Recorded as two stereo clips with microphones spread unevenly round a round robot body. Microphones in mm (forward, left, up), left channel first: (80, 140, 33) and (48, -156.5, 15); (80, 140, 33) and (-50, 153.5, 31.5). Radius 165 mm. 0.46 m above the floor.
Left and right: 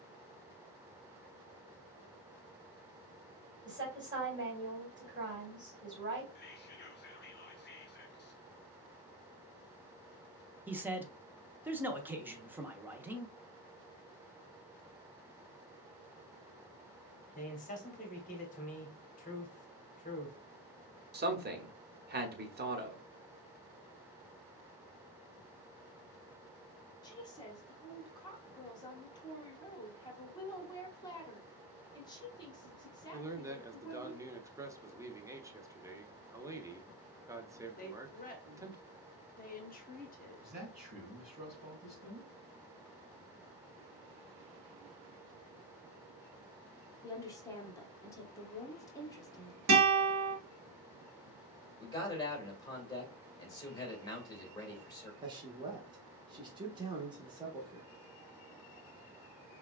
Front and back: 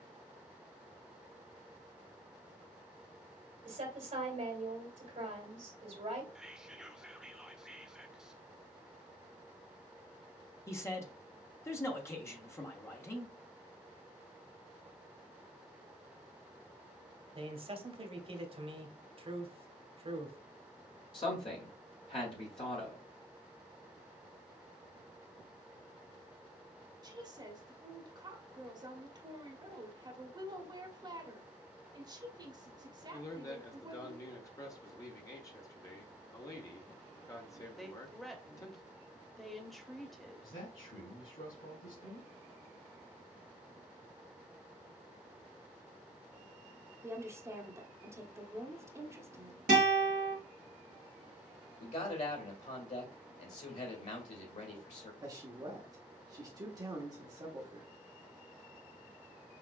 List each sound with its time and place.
3.6 s a woman speaking: 170° right, 2 m
6.3 s whispering: 95° left, 0.9 m
10.7 s a man speaking: 35° right, 0.7 m
17.4 s a man speaking: 145° left, 1.1 m
21.1 s a man speaking: 50° right, 1.3 m
27.0 s a woman speaking: 155° left, 1.3 m
33.1 s a man speaking: 35° right, 0.7 m
37.8 s a woman speaking: 85° left, 1.1 m
40.4 s a man speaking: 15° right, 3 m
47.0 s a woman speaking: 155° left, 1.0 m
49.7 s a guitar: 150° right, 1.1 m
51.8 s a man speaking: 5° left, 2 m
55.2 s a man speaking: 155° right, 0.9 m